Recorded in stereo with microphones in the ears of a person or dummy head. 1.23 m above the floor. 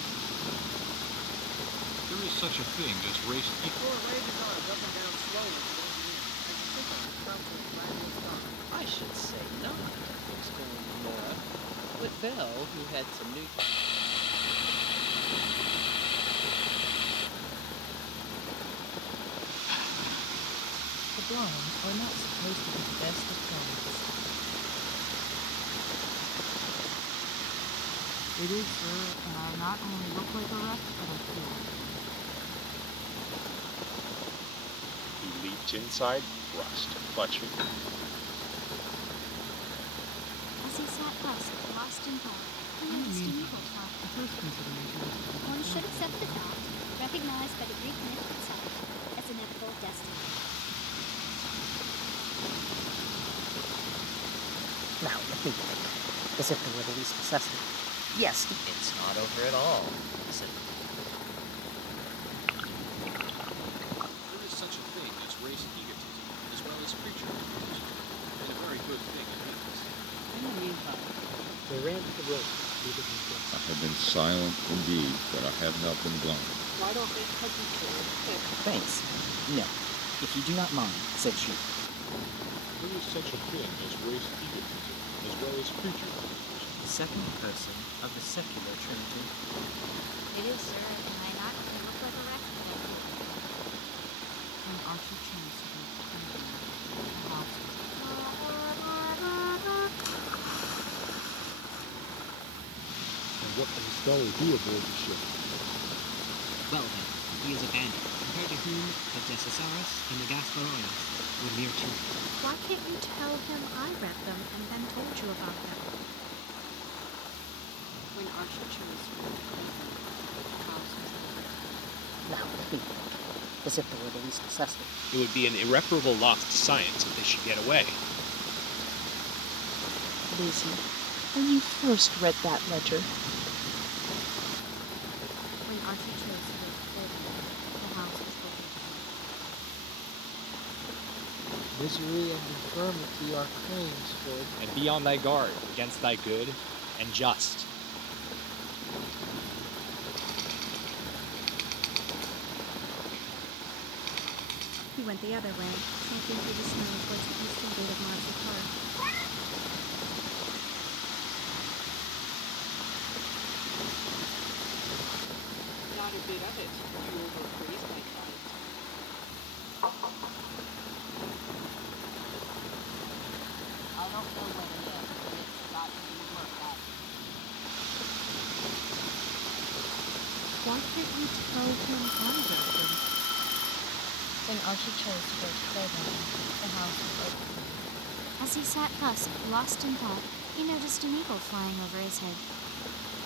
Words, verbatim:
There is such a thing as race... Before it rages on, it's up and down slowly. I should say not, exclaimed Nora. But Belle, who had some new... The blondes are not supposed to be the best of friends. It is, sir, uh, not only look like a wreck, but a fool. He leaped inside, thrust, clutching. As he sat thus, lost in thought, he noticed a needle top. One should accept the fact, recognized by the Greek myth itself, as inevitable destiny. Now, let me think, as if there were the least necessity. Yes, it's not over at all, is it? There is such a thing as race egotism, as well as creature egotism, and a very good thing it is. In the meantime, they ran to the road. I have been silent indeed, but I have not been blind. Why don't they cut each other? Thanks. No, if you do not mind, said she. There is such a thing as race egotism, as well as creature egotism. The second person of the secular trinity. It is, sir, and I not only look like a wreck, but I do. And Archie chanced to be thinking the house was... And what can the scholar do aboard the ship? Well then, he is a bandit, compared to whom the Decisaurus and the Gasparonis were mere children. Why can't you tell him I read them and then told you about them? When Archer chose the house was there. Now, let me think, as if there were the least necessity. It would be an irreparable loss to science if they should get away. Lizzie, when you first read that letter... When Archer chose the house was there. Misery and infirmity are claims for it. And be on thy guard against thy good and just. He went the other way, tramping through the snow towards the eastern gate of Marshall Park. Not a bit of it. You overpraised my child. I don't know what it is, but it's got to be worked out. Why can't you tell him I read them? When Archie chose to go to playground, the house was open. As he sat thus, lost in thought, he noticed an eagle flying over his head.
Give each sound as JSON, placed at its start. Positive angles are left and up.
{"t": 2.1, "sound": "a man speaking", "side_deg": 0}
{"t": 3.8, "sound": "a man speaking", "side_deg": -65}
{"t": 8.7, "sound": "a woman speaking", "side_deg": -25}
{"t": 13.6, "sound": "a hiss", "side_deg": 40}
{"t": 19.7, "sound": "a zipper", "side_deg": 90}
{"t": 21.2, "sound": "a woman speaking", "side_deg": 60}
{"t": 28.4, "sound": "a woman speaking", "side_deg": 15}
{"t": 35.2, "sound": "a man speaking", "side_deg": 10}
{"t": 37.6, "sound": "a piano", "side_deg": 85}
{"t": 40.6, "sound": "a woman speaking", "side_deg": 80}
{"t": 42.9, "sound": "a woman speaking", "side_deg": 55}
{"t": 45.4, "sound": "a woman speaking", "side_deg": 35}
{"t": 55.0, "sound": "a man speaking", "side_deg": -25}
{"t": 58.7, "sound": "a man speaking", "side_deg": 60}
{"t": 62.5, "sound": "a gasp", "side_deg": -10}
{"t": 64.3, "sound": "a man speaking", "side_deg": -60}
{"t": 70.3, "sound": "a woman speaking", "side_deg": -45}
{"t": 71.7, "sound": "a man speaking", "side_deg": 10}
{"t": 73.5, "sound": "a man speaking", "side_deg": -25}
{"t": 76.8, "sound": "a woman speaking", "side_deg": -45}
{"t": 78.7, "sound": "a man speaking", "side_deg": -35}
{"t": 82.8, "sound": "a man speaking", "side_deg": 40}
{"t": 86.8, "sound": "a man speaking", "side_deg": 65}
{"t": 90.3, "sound": "a woman speaking", "side_deg": 75}
{"t": 94.7, "sound": "a woman speaking", "side_deg": 60}
{"t": 98.0, "sound": "a flute", "side_deg": 70}
{"t": 100.0, "sound": "a splash", "side_deg": 60}
{"t": 103.4, "sound": "a man speaking", "side_deg": 70}
{"t": 106.7, "sound": "a man speaking", "side_deg": 45}
{"t": 112.4, "sound": "a woman speaking", "side_deg": -75}
{"t": 118.2, "sound": "a woman speaking", "side_deg": 75}
{"t": 122.3, "sound": "a man speaking", "side_deg": -30}
{"t": 125.1, "sound": "a man speaking", "side_deg": 50}
{"t": 130.3, "sound": "a woman speaking", "side_deg": -20}
{"t": 135.7, "sound": "a woman speaking", "side_deg": 55}
{"t": 141.7, "sound": "a man speaking", "side_deg": 30}
{"t": 144.6, "sound": "a man speaking", "side_deg": -30}
{"t": 150.2, "sound": "a bird", "side_deg": -40}
{"t": 155.0, "sound": "a woman speaking", "side_deg": -60}
{"t": 158.9, "sound": "a cat meowing", "side_deg": 5}
{"t": 165.9, "sound": "a woman speaking", "side_deg": 30}
{"t": 169.8, "sound": "tapping", "side_deg": 60}
{"t": 174.0, "sound": "a woman speaking", "side_deg": 20}
{"t": 180.7, "sound": "a woman speaking", "side_deg": -75}
{"t": 182.0, "sound": "a phone ringing", "side_deg": 85}
{"t": 184.5, "sound": "a woman speaking", "side_deg": 35}
{"t": 188.4, "sound": "a woman speaking", "side_deg": -80}